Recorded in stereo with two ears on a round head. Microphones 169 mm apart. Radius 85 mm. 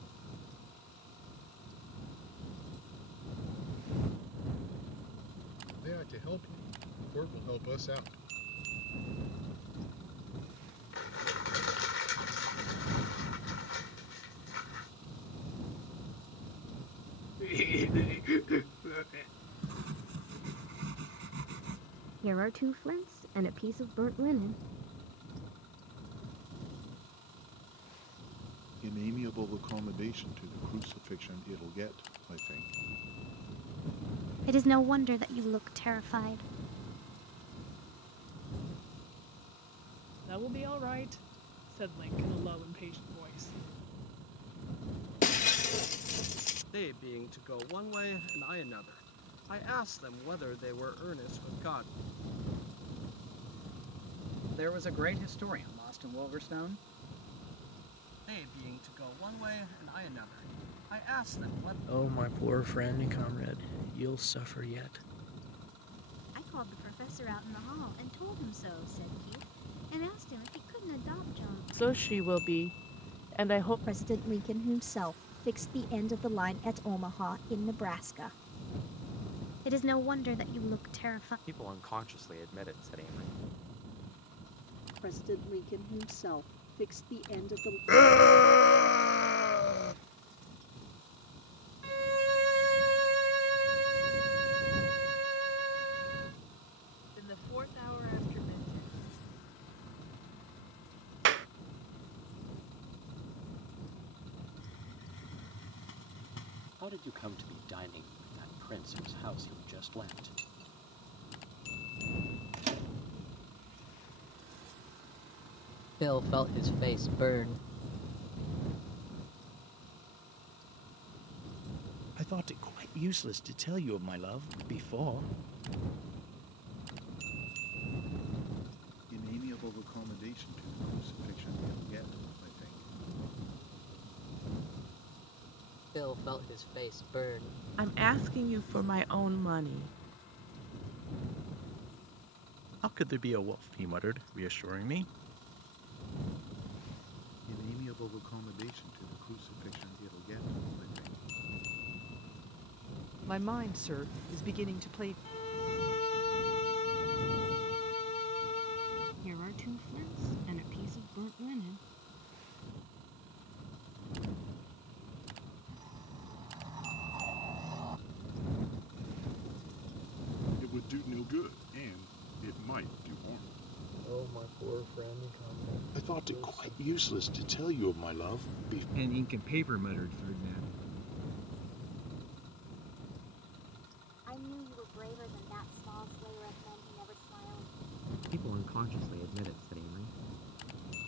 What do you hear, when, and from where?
5.8 s a man speaking: 70° left (ahead or behind)
10.9 s crushing: 70° left (ahead or behind)
17.4 s laughter: 65° left (ahead or behind)
19.6 s writing: 65° right (ahead or behind)
22.2 s a woman speaking: 75° right (ahead or behind)
28.8 s a man speaking: 35° right (ahead or behind)
34.5 s a woman speaking: 80° right
40.3 s a woman speaking: 40° right (ahead or behind)
45.2 s breaking glass: 45° left (ahead or behind)
46.7 s a man speaking: 75° left (ahead or behind)
54.5 s a man speaking: 55° right (ahead or behind)
58.3 s a man speaking: 85° right
61.9 s a man speaking: 55° left (ahead or behind)
66.3 s a woman speaking: 75° left (ahead or behind)
71.7 s a woman speaking: 10° left (ahead or behind)
73.9 s a woman speaking: centre (ahead or behind)
79.7 s a woman speaking: 65° left (ahead or behind)
81.5 s a man speaking: centre (ahead or behind)
85.0 s a woman speaking: 55° left (ahead or behind)
87.9 s a shout: 60° left (ahead or behind)
91.8 s a violin: 60° right (ahead or behind)
97.2 s a woman speaking: 85° left
101.2 s a clap: 65° right (ahead or behind)
104.6 s a hiss: 75° left (ahead or behind)
106.8 s a man speaking: 25° right (ahead or behind)
110.4 s breaking glass: 30° right (ahead or behind)
112.5 s a microwave: 40° right (ahead or behind)
116.0 s a man speaking: 25° left (ahead or behind)
122.2 s a man speaking: 40° right (ahead or behind)
129.1 s a man speaking: 60° left (ahead or behind)
135.9 s a man speaking: 25° left (ahead or behind)
137.8 s a woman speaking: 70° right (ahead or behind)
142.8 s a man speaking: 65° right (ahead or behind)
147.5 s a man speaking: 65° left (ahead or behind)
153.3 s a woman speaking: 5° right (ahead or behind)
155.2 s a violin: 35° left (ahead or behind)
159.2 s a woman speaking: 40° right (ahead or behind)
165.7 s a whoosh: 20° right (ahead or behind)
170.6 s a man speaking: 80° left
174.0 s a man speaking: 30° right (ahead or behind)
175.9 s a man speaking: 30° left (ahead or behind)
178.9 s a man speaking: 50° right (ahead or behind)
184.3 s a woman speaking: 10° left (ahead or behind)
188.3 s a man speaking: 45° right (ahead or behind)